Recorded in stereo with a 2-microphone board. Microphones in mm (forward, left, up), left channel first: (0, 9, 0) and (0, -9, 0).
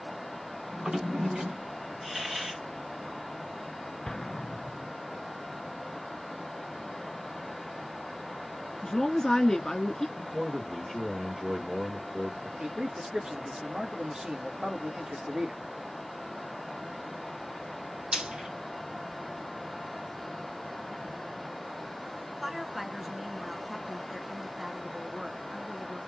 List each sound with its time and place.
0.7 s a drawer: 75° right (ahead or behind), 2 m
2.0 s a hiss: 20° right (ahead or behind), 1.9 m
4.1 s an explosion: 35° left (ahead or behind), 0.7 m
8.8 s a woman speaking: 30° left (ahead or behind), 1.2 m
10.2 s a man speaking: 15° right (ahead or behind), 1.9 m
12.6 s a man speaking: 55° right (ahead or behind), 2.5 m
18.1 s frying: 65° right (ahead or behind), 3 m
22.4 s a woman speaking: 15° right (ahead or behind), 1.3 m